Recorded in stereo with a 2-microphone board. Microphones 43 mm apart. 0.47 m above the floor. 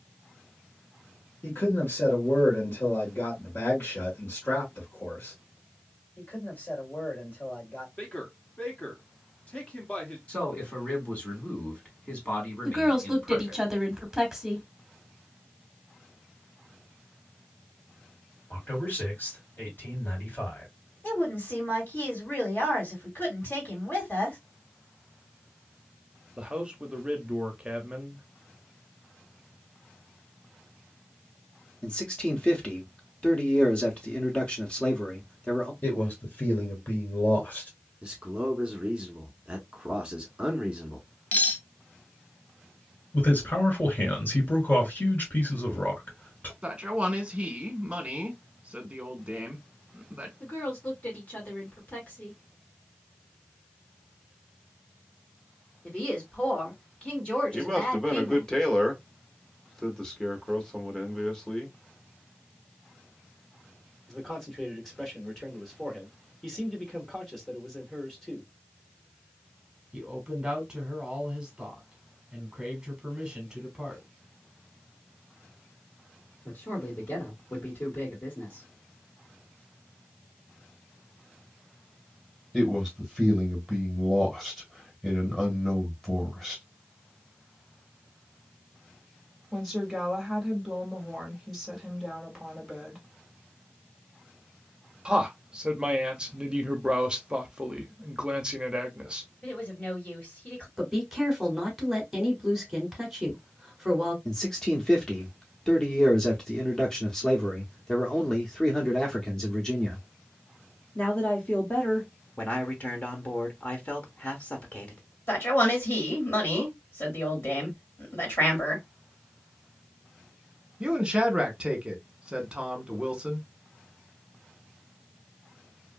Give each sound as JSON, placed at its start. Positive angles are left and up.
{"t": 1.4, "sound": "a man speaking", "side_deg": 55, "distance_m": 1.4}
{"t": 6.2, "sound": "a man speaking", "side_deg": 50, "distance_m": 2.0}
{"t": 8.0, "sound": "a man speaking", "side_deg": 30, "distance_m": 1.0}
{"t": 10.3, "sound": "a man speaking", "side_deg": 35, "distance_m": 1.6}
{"t": 12.7, "sound": "a woman speaking", "side_deg": -5, "distance_m": 0.9}
{"t": 18.5, "sound": "a man speaking", "side_deg": 50, "distance_m": 2.0}
{"t": 21.0, "sound": "a woman speaking", "side_deg": 55, "distance_m": 2.0}
{"t": 26.4, "sound": "a man speaking", "side_deg": -20, "distance_m": 0.7}
{"t": 31.8, "sound": "a man speaking", "side_deg": 30, "distance_m": 0.8}
{"t": 35.8, "sound": "a man speaking", "side_deg": 45, "distance_m": 1.9}
{"t": 38.0, "sound": "a man speaking", "side_deg": -25, "distance_m": 1.1}
{"t": 41.3, "sound": "cutlery clinking", "side_deg": 45, "distance_m": 0.7}
{"t": 43.1, "sound": "a man speaking", "side_deg": 50, "distance_m": 1.9}
{"t": 46.6, "sound": "a man speaking", "side_deg": -20, "distance_m": 1.0}
{"t": 50.4, "sound": "a woman speaking", "side_deg": 40, "distance_m": 1.5}
{"t": 55.9, "sound": "a woman speaking", "side_deg": 25, "distance_m": 1.5}
{"t": 57.5, "sound": "a man speaking", "side_deg": 15, "distance_m": 1.0}
{"t": 64.1, "sound": "a man speaking", "side_deg": 10, "distance_m": 1.1}
{"t": 69.9, "sound": "a man speaking", "side_deg": -20, "distance_m": 1.2}
{"t": 76.4, "sound": "a man speaking", "side_deg": 50, "distance_m": 1.7}
{"t": 82.5, "sound": "a man speaking", "side_deg": 10, "distance_m": 1.6}
{"t": 89.5, "sound": "a woman speaking", "side_deg": 5, "distance_m": 1.4}
{"t": 95.0, "sound": "a man speaking", "side_deg": -20, "distance_m": 0.7}
{"t": 99.4, "sound": "a woman speaking", "side_deg": 30, "distance_m": 1.9}
{"t": 100.8, "sound": "a woman speaking", "side_deg": -5, "distance_m": 1.2}
{"t": 104.2, "sound": "a man speaking", "side_deg": 20, "distance_m": 0.7}
{"t": 111.0, "sound": "a woman speaking", "side_deg": 30, "distance_m": 1.0}
{"t": 112.4, "sound": "a man speaking", "side_deg": 40, "distance_m": 1.0}
{"t": 115.3, "sound": "a man speaking", "side_deg": 60, "distance_m": 1.9}
{"t": 120.8, "sound": "a man speaking", "side_deg": -20, "distance_m": 1.0}